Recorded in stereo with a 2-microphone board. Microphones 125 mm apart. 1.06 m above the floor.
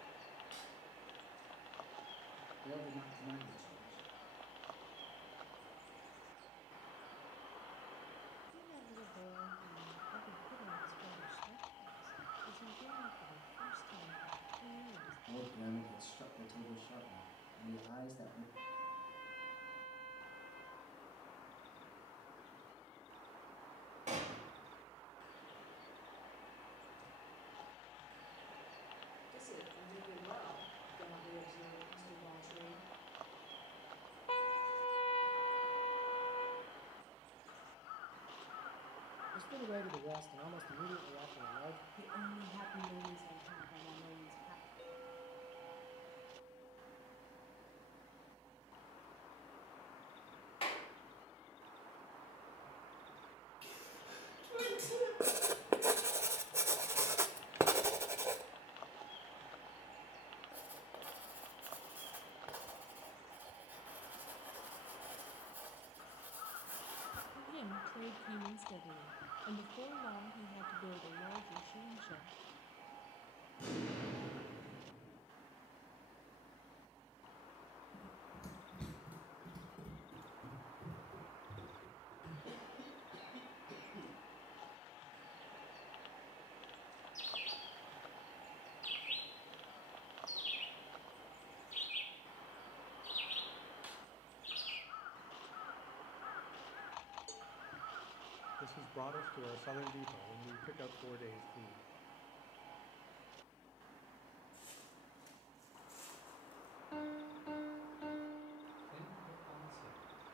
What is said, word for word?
要不慢慢的尝试。This little boy had a good explanation. It was endearing for the first time in years. Old Grandma had struck the table sharply, and the eyes that looked This is really well, Grandma observed Mister Baldry. We stood away to the west, and almost immediately after a large... The only happy moments I have are my moments happy. Trade came in steadily, and before long he had to build a large machine shed. This has brought us to our southern depot, and we pick up four days' food.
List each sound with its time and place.
0.5 s a snare drum: 85° right, 4.5 m
2.6 s a man speaking: 30° right (ahead or behind), 1.5 m
8.5 s a woman speaking: 65° left (ahead or behind), 0.8 m
15.3 s a man speaking: 40° left (ahead or behind), 1.7 m
18.6 s a trumpet: 85° right, 3 m
24.1 s a gunshot: 70° right (ahead or behind), 1.7 m
29.3 s a woman speaking: 30° left (ahead or behind), 3 m
34.3 s a trumpet: 50° left (ahead or behind), 0.5 m
39.4 s a man speaking: 35° right (ahead or behind), 0.8 m
42.0 s a woman speaking: 25° right (ahead or behind), 1.6 m
44.8 s a clink: 10° left (ahead or behind), 3.5 m
50.6 s a clap: 50° left (ahead or behind), 1.3 m
53.6 s a sneeze: 55° right (ahead or behind), 5 m
55.2 s writing: 20° right (ahead or behind), 0.6 m
60.5 s writing: 15° right (ahead or behind), 1.5 m
67.3 s a woman speaking: 50° left (ahead or behind), 0.7 m
73.6 s an explosion: 10° left (ahead or behind), 7 m
77.9 s running footsteps: 50° left (ahead or behind), 1.6 m; by 82.3 s 65° right (ahead or behind), 4.5 m
82.4 s a cough: 40° right (ahead or behind), 7.5 m
87.2 s a bird: 80° left, 0.9 m
93.8 s a snare drum: 15° right (ahead or behind), 1.0 m
97.3 s a cowbell: 20° left (ahead or behind), 0.6 m
98.6 s a man speaking: 25° left (ahead or behind), 0.8 m
104.5 s footsteps: 40° left (ahead or behind), 3.5 m; by 106.7 s 10° left (ahead or behind), 3.5 m
106.9 s a piano: 10° left (ahead or behind), 2.5 m
108.8 s a man speaking: 65° right (ahead or behind), 3.5 m